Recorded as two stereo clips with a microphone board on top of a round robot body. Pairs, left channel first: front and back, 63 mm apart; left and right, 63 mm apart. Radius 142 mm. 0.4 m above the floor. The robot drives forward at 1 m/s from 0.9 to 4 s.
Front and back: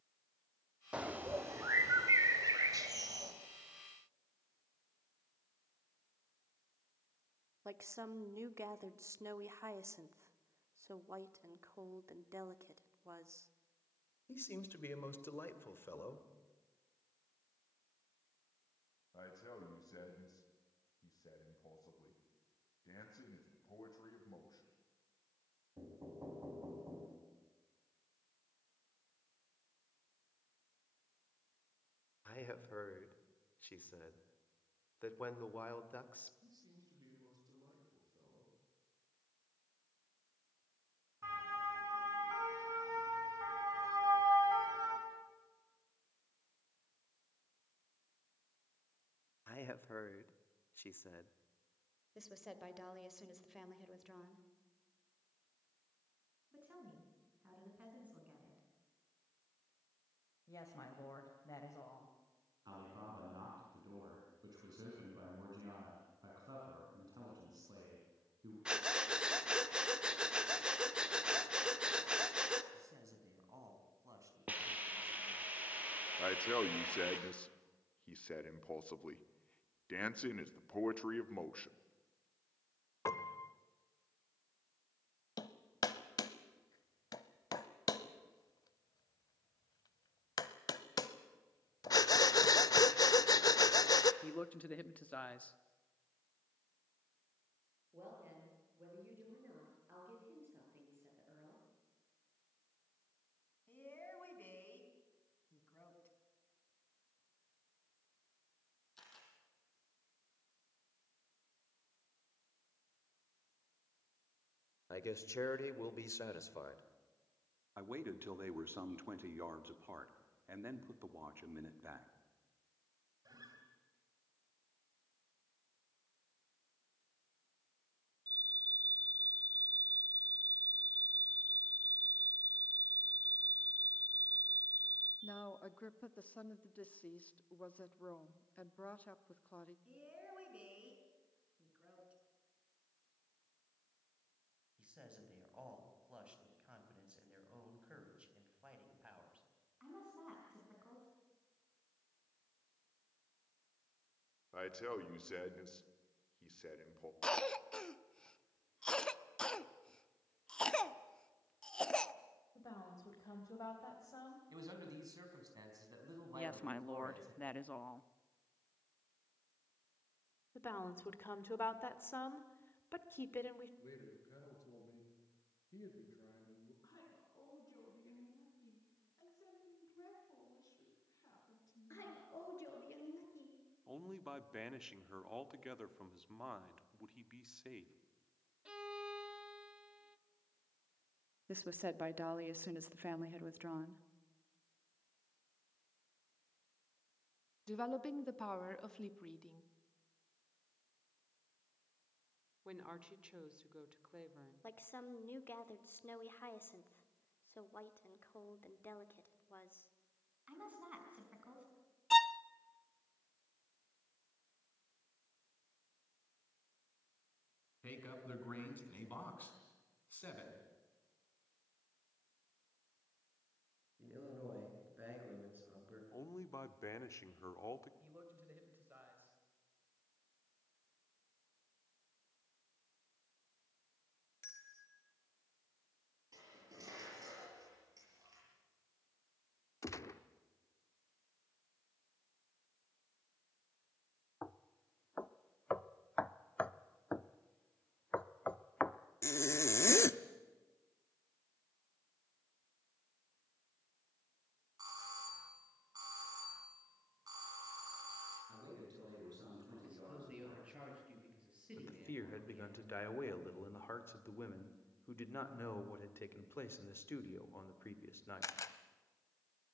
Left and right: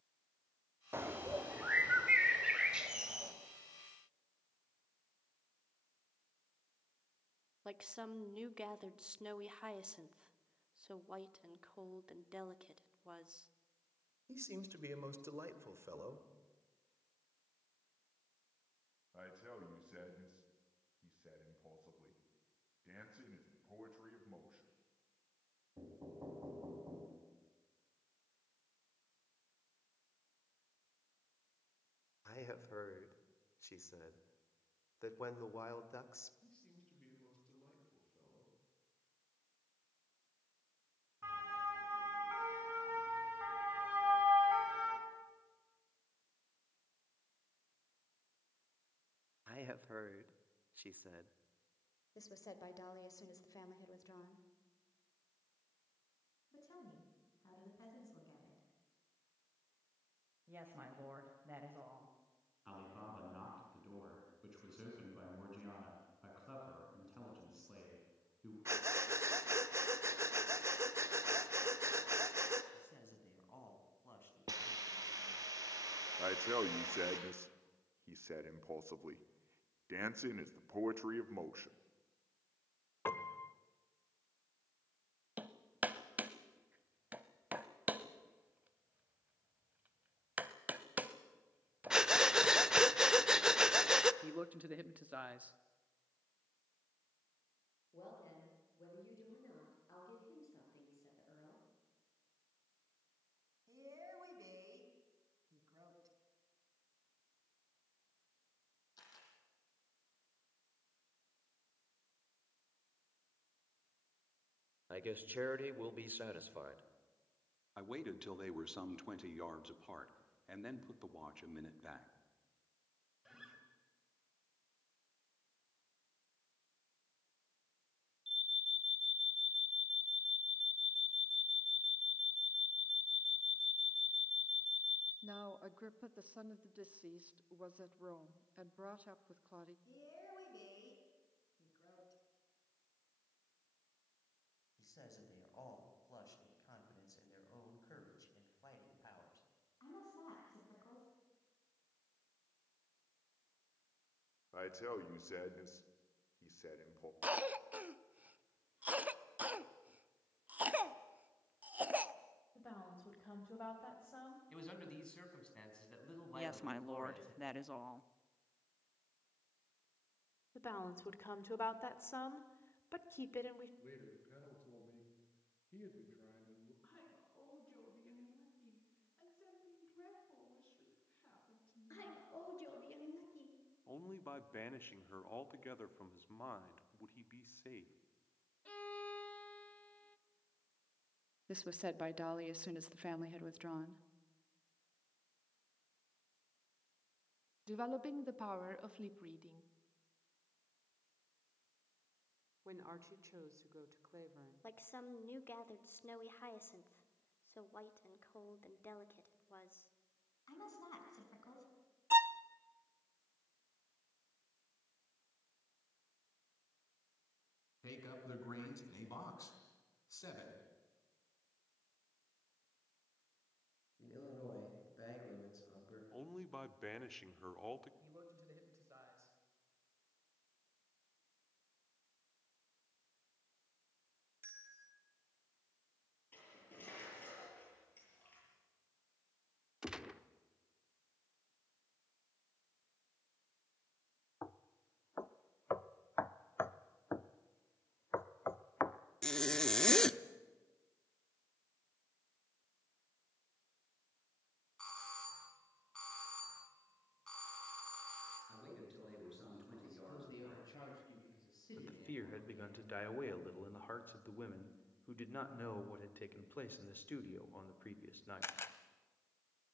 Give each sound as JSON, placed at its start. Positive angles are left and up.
{"t": 0.9, "sound": "a bird", "azimuth_deg": -115, "distance_m": 1.0}
{"t": 7.7, "sound": "a woman speaking", "azimuth_deg": -160, "distance_m": 1.1}
{"t": 14.3, "sound": "a man speaking", "azimuth_deg": -50, "distance_m": 2.5}
{"t": 19.1, "sound": "a man speaking", "azimuth_deg": -10, "distance_m": 3.0}
{"t": 25.8, "sound": "knocking", "azimuth_deg": -135, "distance_m": 4.0}
{"t": 32.2, "sound": "a man speaking", "azimuth_deg": 60, "distance_m": 1.6}
{"t": 36.4, "sound": "a man speaking", "azimuth_deg": 165, "distance_m": 9.5}
{"t": 41.2, "sound": "a siren", "azimuth_deg": -135, "distance_m": 8.0}
{"t": 49.5, "sound": "a man speaking", "azimuth_deg": -40, "distance_m": 1.0}
{"t": 52.1, "sound": "a woman speaking", "azimuth_deg": 95, "distance_m": 2.5}
{"t": 56.5, "sound": "a woman speaking", "azimuth_deg": 115, "distance_m": 6.5}
{"t": 60.5, "sound": "a woman speaking", "azimuth_deg": -35, "distance_m": 2.5}
{"t": 62.6, "sound": "a man speaking", "azimuth_deg": -170, "distance_m": 5.0}
{"t": 68.7, "sound": "breathing", "azimuth_deg": -110, "distance_m": 1.6}
{"t": 72.7, "sound": "a man speaking", "azimuth_deg": 145, "distance_m": 4.0}
{"t": 74.5, "sound": "a hiss", "azimuth_deg": -115, "distance_m": 2.5}
{"t": 76.2, "sound": "a man speaking", "azimuth_deg": -65, "distance_m": 1.1}
{"t": 83.0, "sound": "a piano", "azimuth_deg": 40, "distance_m": 1.0}
{"t": 85.4, "sound": "hammering", "azimuth_deg": -25, "distance_m": 0.7}
{"t": 91.9, "sound": "breathing", "azimuth_deg": -10, "distance_m": 0.7}
{"t": 94.2, "sound": "a man speaking", "azimuth_deg": -45, "distance_m": 1.0}
{"t": 97.9, "sound": "a woman speaking", "azimuth_deg": 125, "distance_m": 9.5}
{"t": 103.7, "sound": "a woman speaking", "azimuth_deg": -65, "distance_m": 4.0}
{"t": 109.0, "sound": "a camera shutter", "azimuth_deg": 85, "distance_m": 5.5}
{"t": 114.9, "sound": "a man speaking", "azimuth_deg": -30, "distance_m": 1.6}
{"t": 117.8, "sound": "a man speaking", "azimuth_deg": -165, "distance_m": 1.7}
{"t": 123.2, "sound": "a guitar", "azimuth_deg": -170, "distance_m": 3.0}
{"t": 128.3, "sound": "an alarm", "azimuth_deg": -170, "distance_m": 5.0}
{"t": 135.2, "sound": "a woman speaking", "azimuth_deg": -45, "distance_m": 1.1}
{"t": 139.8, "sound": "a woman speaking", "azimuth_deg": 105, "distance_m": 6.0}
{"t": 144.8, "sound": "a man speaking", "azimuth_deg": 105, "distance_m": 4.5}
{"t": 149.8, "sound": "a woman speaking", "azimuth_deg": 100, "distance_m": 5.0}
{"t": 154.5, "sound": "a man speaking", "azimuth_deg": 75, "distance_m": 2.0}
{"t": 157.2, "sound": "a cough", "azimuth_deg": -60, "distance_m": 1.1}
{"t": 162.6, "sound": "a woman speaking", "azimuth_deg": 30, "distance_m": 3.5}
{"t": 164.5, "sound": "a man speaking", "azimuth_deg": 165, "distance_m": 4.5}
{"t": 166.3, "sound": "a woman speaking", "azimuth_deg": -5, "distance_m": 0.8}
{"t": 170.6, "sound": "a woman speaking", "azimuth_deg": 50, "distance_m": 1.6}
{"t": 173.8, "sound": "a man speaking", "azimuth_deg": 35, "distance_m": 7.0}
{"t": 176.8, "sound": "a woman speaking", "azimuth_deg": 35, "distance_m": 7.0}
{"t": 181.9, "sound": "a woman speaking", "azimuth_deg": 50, "distance_m": 7.5}
{"t": 183.9, "sound": "a man speaking", "azimuth_deg": 105, "distance_m": 1.4}
{"t": 188.7, "sound": "a violin", "azimuth_deg": 125, "distance_m": 1.1}
{"t": 191.5, "sound": "a woman speaking", "azimuth_deg": -150, "distance_m": 1.0}
{"t": 197.7, "sound": "a woman speaking", "azimuth_deg": -60, "distance_m": 1.4}
{"t": 202.7, "sound": "a woman speaking", "azimuth_deg": -110, "distance_m": 1.6}
{"t": 204.6, "sound": "a woman speaking", "azimuth_deg": 45, "distance_m": 1.5}
{"t": 210.5, "sound": "a woman speaking", "azimuth_deg": 110, "distance_m": 5.5}
{"t": 212.1, "sound": "a violin", "azimuth_deg": -85, "distance_m": 0.7}
{"t": 217.8, "sound": "a man speaking", "azimuth_deg": 65, "distance_m": 4.0}
{"t": 224.0, "sound": "a man speaking", "azimuth_deg": 120, "distance_m": 8.5}
{"t": 226.1, "sound": "a man speaking", "azimuth_deg": 5, "distance_m": 1.4}
{"t": 228.0, "sound": "a man speaking", "azimuth_deg": -125, "distance_m": 3.5}
{"t": 234.4, "sound": "a bell", "azimuth_deg": -40, "distance_m": 3.5}
{"t": 236.3, "sound": "cutlery clinking", "azimuth_deg": 150, "distance_m": 8.5}
{"t": 239.8, "sound": "a gunshot", "azimuth_deg": -15, "distance_m": 1.2}
{"t": 244.4, "sound": "knocking", "azimuth_deg": 60, "distance_m": 0.7}
{"t": 249.2, "sound": "a zipper", "azimuth_deg": 15, "distance_m": 0.8}
{"t": 254.8, "sound": "a doorbell", "azimuth_deg": 170, "distance_m": 8.0}
{"t": 258.5, "sound": "a man speaking", "azimuth_deg": -170, "distance_m": 9.5}
{"t": 259.8, "sound": "a man speaking", "azimuth_deg": 105, "distance_m": 8.5}
{"t": 261.8, "sound": "a man speaking", "azimuth_deg": 40, "distance_m": 2.5}
{"t": 268.4, "sound": "a camera shutter", "azimuth_deg": 40, "distance_m": 0.8}